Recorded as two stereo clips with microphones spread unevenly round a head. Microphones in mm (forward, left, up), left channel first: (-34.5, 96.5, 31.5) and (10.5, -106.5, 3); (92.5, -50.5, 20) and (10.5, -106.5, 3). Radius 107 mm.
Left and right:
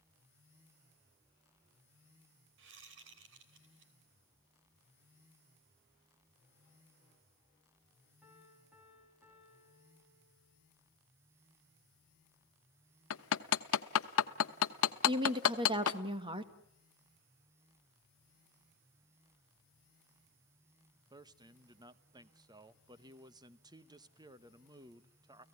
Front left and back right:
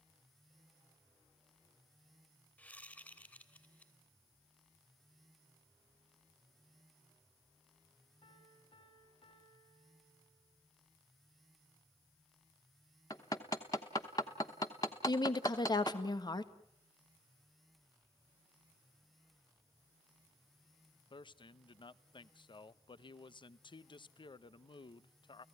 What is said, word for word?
You mean to cut it out from your heart? Thurston did not think so, but he was in too dispirited a mood to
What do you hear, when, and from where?
2.6 s a whoosh: 40° right, 3 m
8.2 s a piano: 5° left, 5.5 m
13.1 s hammering: 100° left, 0.9 m
15.1 s a woman speaking: 15° right, 1.8 m
21.1 s a man speaking: 10° right, 0.9 m